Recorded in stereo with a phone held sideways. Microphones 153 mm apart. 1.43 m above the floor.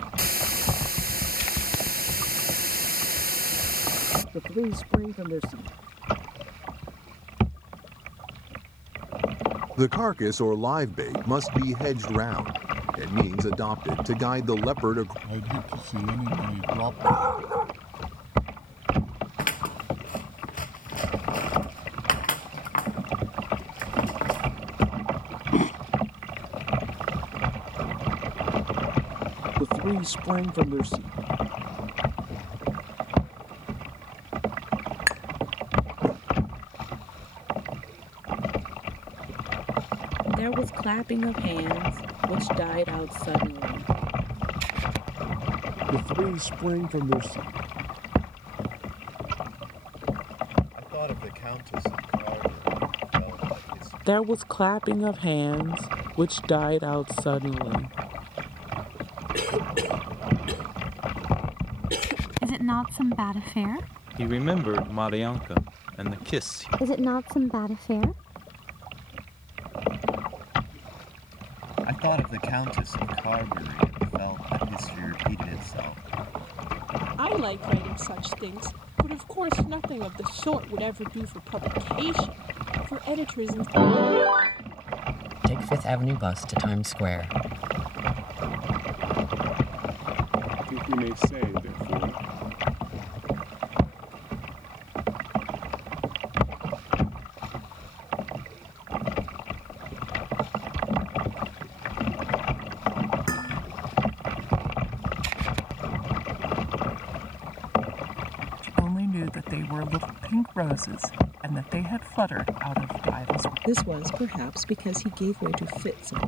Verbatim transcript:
The fleas spring from their seat. The carcass or live bait must be hedged round. It means adopted to guide the leopard. I'd hate to see anybody drop it. The three sprang from their seat. There was clapping of hands, which died out suddenly. The three sprang from their seat. I thought of the Countess of Carver. There was clapping of hands, which died out suddenly. Is it not some bad affair? He remembered Marianka and the kiss. Is it not some bad affair? I thought of the Countess of Carberry and felt that history repeated itself. I like writing such things, but of course nothing of the sort would ever do for publication, for editors and... Take Fifth Avenue bus to Times Square. I think we may say, therefore, they were little pink roses, and that they had fluttered out of Diva's. This was perhaps because he gave way to fits of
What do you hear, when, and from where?
0.2 s a hiss: 80° right
4.3 s a man speaking: 30° right (ahead or behind)
9.8 s a man speaking: 20° right (ahead or behind)
15.2 s a man speaking: 55° right (ahead or behind)
17.0 s a dog barking: 25° right (ahead or behind)
19.4 s scissors: 65° left (ahead or behind)
25.5 s a thud: 60° left (ahead or behind)
29.6 s a man speaking: 40° right (ahead or behind)
35.1 s tapping: 20° right (ahead or behind)
40.4 s a woman speaking: 75° left (ahead or behind)
45.9 s a man speaking: 60° right (ahead or behind)
50.8 s a man speaking: 80° left
54.1 s a woman speaking: 30° left (ahead or behind)
59.3 s a cough: 85° right
62.4 s a woman speaking: 10° right (ahead or behind)
64.2 s a man speaking: 5° right (ahead or behind)
66.8 s a woman speaking: 25° left (ahead or behind)
71.9 s a man speaking: 85° left
77.2 s a woman speaking: 35° right (ahead or behind)
83.8 s a piano: 35° right (ahead or behind)
85.5 s a man speaking: centre (ahead or behind)
90.6 s a man speaking: 75° right (ahead or behind)
103.3 s hammering: 25° left (ahead or behind)
108.6 s a woman speaking: 15° left (ahead or behind)
113.7 s a woman speaking: 85° right